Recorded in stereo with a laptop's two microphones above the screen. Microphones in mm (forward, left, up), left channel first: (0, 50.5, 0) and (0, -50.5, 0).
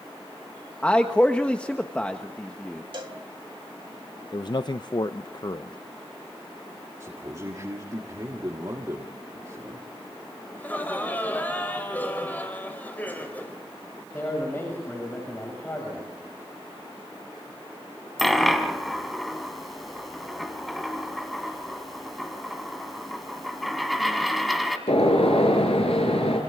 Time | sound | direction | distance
0.8 | a man speaking | 10° left (ahead or behind) | 1.2 m
2.9 | a cowbell | 50° right (ahead or behind) | 1.4 m
4.3 | a man speaking | 45° left (ahead or behind) | 0.5 m
7.0 | a man speaking | 35° right (ahead or behind) | 1.8 m
10.5 | laughter | 15° left (ahead or behind) | 6 m
14.1 | a man speaking | 20° left (ahead or behind) | 6.5 m
18.2 | a dropped coin | centre (ahead or behind) | 1.5 m
24.9 | a gunshot | 75° left (ahead or behind) | 5 m